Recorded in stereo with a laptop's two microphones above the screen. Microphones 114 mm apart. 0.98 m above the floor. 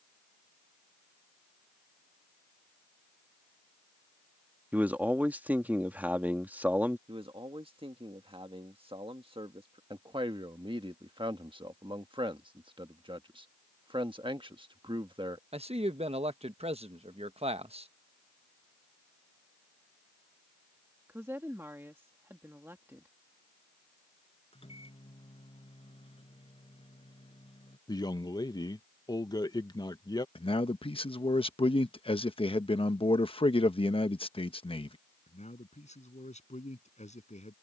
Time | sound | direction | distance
4.7 | a man speaking | 15° right (ahead or behind) | ?
7.1 | a man speaking | 50° right (ahead or behind) | ?
9.9 | a man speaking | 45° right (ahead or behind) | ?
15.5 | a man speaking | 60° right (ahead or behind) | ?
21.1 | a woman speaking | 20° right (ahead or behind) | ?
24.5 | a microwave | 55° left (ahead or behind) | ?
27.9 | a man speaking | 35° left (ahead or behind) | ?
30.4 | a man speaking | 50° left (ahead or behind) | ?
35.3 | a man speaking | 90° left | ?